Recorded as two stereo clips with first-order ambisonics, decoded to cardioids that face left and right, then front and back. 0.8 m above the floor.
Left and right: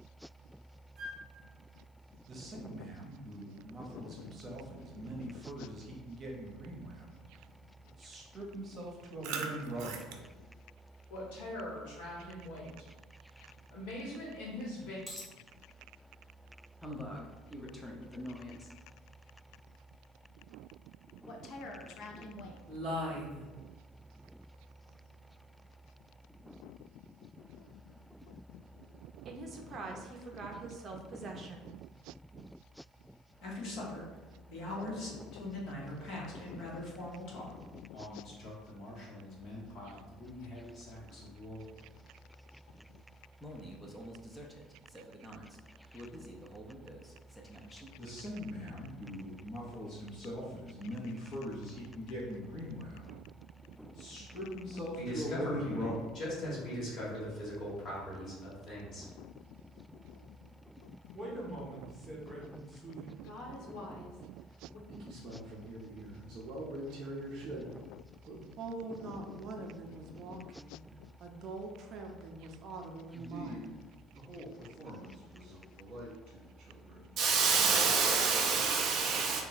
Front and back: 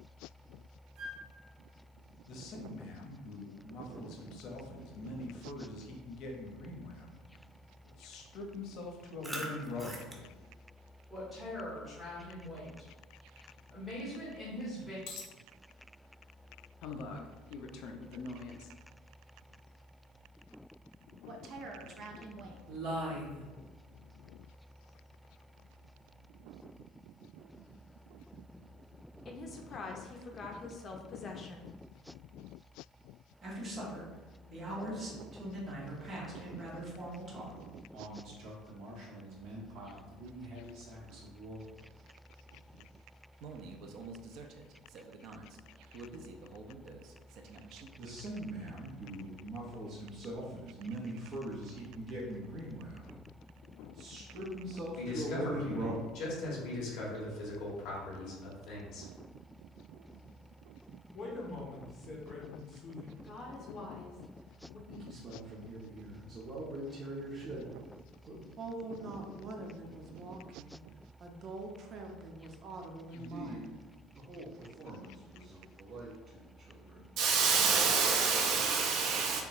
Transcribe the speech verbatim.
The same man who muffles himself in as many furs as he can get in Greenland stripped himself to a living robe. What terrors round him wait. Amazement in his face. Humbug, he returned with annoyance. What terrors round him wait. Live. In his surprise, he forgot his self-possession. After supper, the hours till midnight are passed in rather formal talk. Long struck the marshal and his men piled three heavy sacks of wool. Moni was almost deserted, except for the guards, who were busy at the whole windows, setting up cheap. The same man who muffles himself in as many furs as he can get in Greenland stripped himself we discover beauty, just as we discover the physical properties of things. Wait a moment, said Redmond soothingly. God is wise. He smiled from ear to ear, as a well-bred terrier should. Although not one of them was walking, a dull trampling was audible in mine. The whole performance was a delight to the children.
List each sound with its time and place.
1.0 s a flute: 165° right, 1.4 m
2.3 s a man speaking: 30° right, 0.7 m
9.2 s chewing: 100° right, 0.5 m
11.1 s a woman speaking: 85° left, 1.3 m
15.1 s a dropped coin: 10° left, 1.0 m
16.8 s a woman speaking: 5° left, 0.5 m
21.3 s a woman speaking: 135° left, 0.7 m
22.7 s a woman speaking: straight behind, 1.8 m
29.2 s a woman speaking: 50° right, 0.6 m
33.4 s a man speaking: 120° left, 1.1 m
37.9 s a man speaking: 145° left, 1.1 m
43.4 s a man speaking: 175° left, 0.5 m
48.0 s a man speaking: 150° left, 0.9 m
54.9 s a man speaking: 35° left, 2.0 m
61.1 s a man speaking: straight ahead, 0.9 m
63.2 s a woman speaking: 55° left, 1.9 m
64.9 s a man speaking: 135° right, 0.8 m
68.6 s a woman speaking: 135° right, 0.6 m
73.1 s a man speaking: 130° right, 1.6 m
77.2 s a hiss: 145° right, 0.5 m